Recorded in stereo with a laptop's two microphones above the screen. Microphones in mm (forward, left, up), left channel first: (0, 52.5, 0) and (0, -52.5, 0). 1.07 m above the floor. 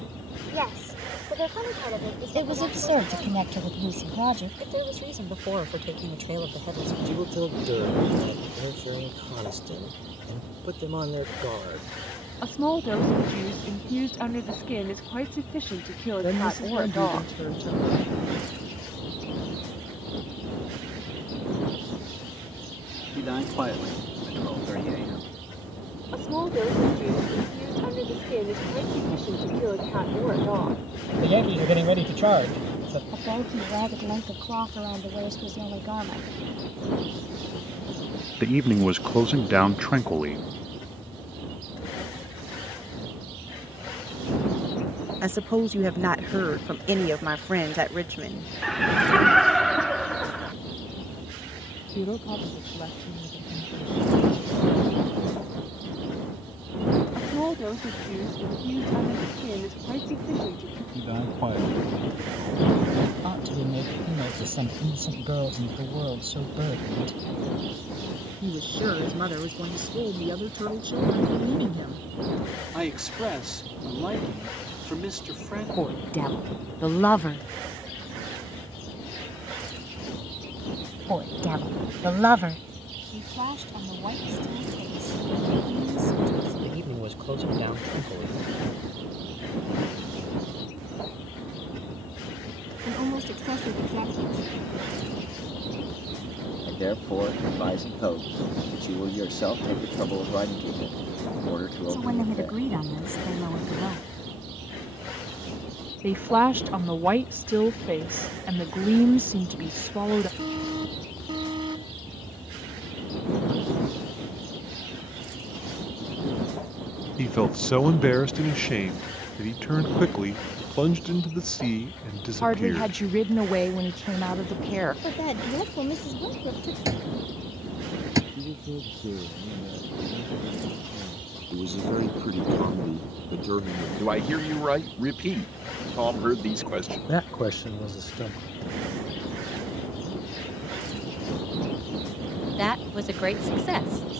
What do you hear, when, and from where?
0.5 s a woman speaking: 25° right (ahead or behind); by 3.4 s 45° right (ahead or behind)
2.4 s a woman speaking: 85° right
4.6 s a woman speaking: 70° right (ahead or behind)
7.0 s a man speaking: 75° right (ahead or behind)
12.4 s a woman speaking: 15° left (ahead or behind)
16.2 s a woman speaking: 45° left (ahead or behind)
23.1 s a man speaking: 10° right (ahead or behind)
26.1 s a woman speaking: 10° right (ahead or behind)
31.2 s a man speaking: 80° right
33.1 s a woman speaking: 40° right (ahead or behind)
38.4 s a man speaking: 10° right (ahead or behind)
45.2 s a woman speaking: 25° right (ahead or behind)
48.6 s laughter: centre (ahead or behind)
52.0 s a woman speaking: 50° left (ahead or behind)
57.1 s a woman speaking: 5° right (ahead or behind)
60.9 s a man speaking: 65° right (ahead or behind)
63.2 s a woman speaking: 65° right (ahead or behind)
68.4 s a woman speaking: 45° right (ahead or behind)
72.7 s a man speaking: 5° right (ahead or behind)
75.8 s a woman speaking: 15° left (ahead or behind)
81.1 s a woman speaking: 20° right (ahead or behind)
83.1 s a woman speaking: 80° right
86.6 s a man speaking: 80° right
92.8 s a woman speaking: 75° right (ahead or behind)
96.7 s a man speaking: 40° left (ahead or behind)
101.9 s a woman speaking: 20° right (ahead or behind)
106.0 s a woman speaking: 20° right (ahead or behind)
110.4 s an alarm: 45° right (ahead or behind)
117.2 s a man speaking: 10° left (ahead or behind)
122.4 s a woman speaking: centre (ahead or behind)
125.0 s a woman speaking: 70° left (ahead or behind)
126.8 s an alarm clock: 35° right (ahead or behind)
128.3 s a man speaking: 50° right (ahead or behind)
131.5 s a man speaking: 80° right
134.0 s a man speaking: 10° right (ahead or behind)
137.1 s a man speaking: 35° left (ahead or behind)
142.6 s a woman speaking: 5° right (ahead or behind)